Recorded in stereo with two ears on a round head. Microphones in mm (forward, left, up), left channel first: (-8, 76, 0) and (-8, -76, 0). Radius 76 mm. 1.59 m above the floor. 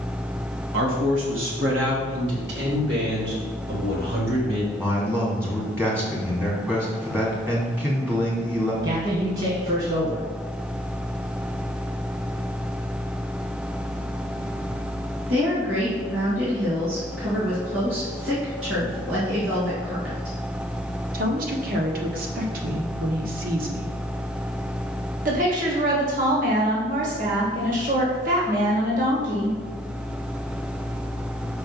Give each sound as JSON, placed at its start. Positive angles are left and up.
{"t": 0.7, "sound": "a man speaking", "side_deg": -85, "distance_m": 2.0}
{"t": 4.8, "sound": "a man speaking", "side_deg": -15, "distance_m": 2.5}
{"t": 8.8, "sound": "a man speaking", "side_deg": -35, "distance_m": 1.6}
{"t": 15.3, "sound": "a woman speaking", "side_deg": -90, "distance_m": 2.0}
{"t": 21.1, "sound": "a woman speaking", "side_deg": -55, "distance_m": 1.3}
{"t": 25.2, "sound": "a woman speaking", "side_deg": -50, "distance_m": 1.8}